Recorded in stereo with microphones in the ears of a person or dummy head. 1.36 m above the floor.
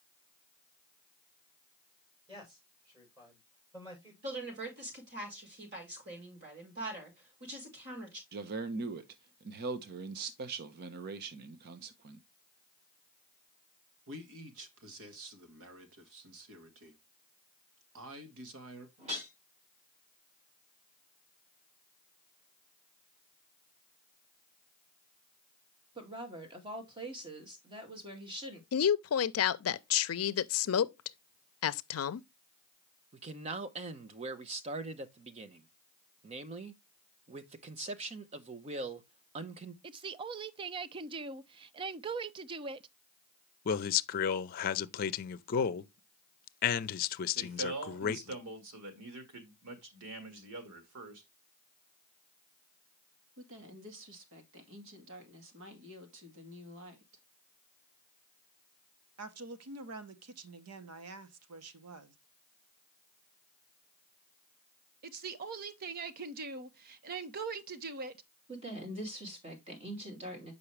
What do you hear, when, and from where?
2.3 s a man speaking: 25° right (ahead or behind), 6 m; by 4.1 s 20° right (ahead or behind), 5 m
4.2 s a woman speaking: 55° right (ahead or behind), 5 m
8.3 s a man speaking: 55° right (ahead or behind), 0.8 m
14.1 s a man speaking: 75° right (ahead or behind), 1.7 m
19.0 s a whoosh: 40° right (ahead or behind), 5 m
25.9 s a woman speaking: 30° right (ahead or behind), 2 m
28.7 s a woman speaking: 70° left (ahead or behind), 0.6 m
33.1 s a man speaking: 35° right (ahead or behind), 0.8 m
39.8 s a woman speaking: 30° right (ahead or behind), 0.5 m
43.6 s a man speaking: 45° left (ahead or behind), 0.6 m
47.4 s a man speaking: 75° right (ahead or behind), 1.9 m
53.4 s a woman speaking: 70° right (ahead or behind), 2.0 m
59.2 s a woman speaking: 75° right (ahead or behind), 1.1 m
65.0 s a woman speaking: 50° right (ahead or behind), 0.9 m
68.5 s a woman speaking: 35° right (ahead or behind), 2.5 m